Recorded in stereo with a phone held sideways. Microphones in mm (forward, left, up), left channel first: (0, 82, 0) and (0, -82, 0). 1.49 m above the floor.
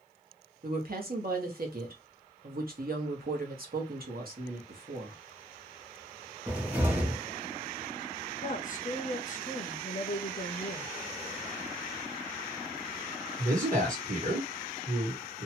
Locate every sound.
0.6 s a woman speaking: 65° right (ahead or behind), 1.0 m
6.5 s a cupboard door: 10° right (ahead or behind), 0.8 m
8.4 s a woman speaking: 50° left (ahead or behind), 0.6 m
13.4 s a man speaking: 55° right (ahead or behind), 1.0 m